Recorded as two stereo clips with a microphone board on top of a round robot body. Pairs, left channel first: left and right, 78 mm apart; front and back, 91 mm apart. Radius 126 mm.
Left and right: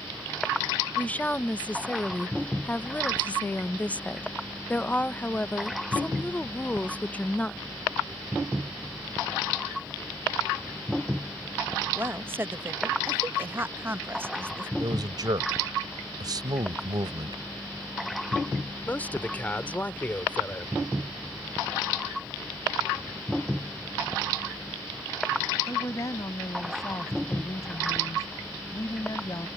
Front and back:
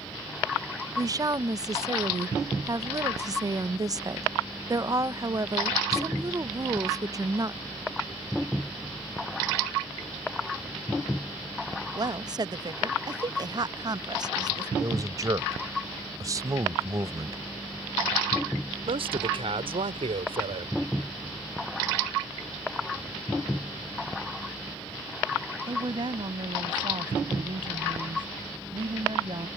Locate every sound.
1.0 s a woman speaking: 155° left
11.9 s a woman speaking: 150° right
14.8 s a man speaking: 125° right
18.9 s a man speaking: 160° left
25.7 s a woman speaking: 145° left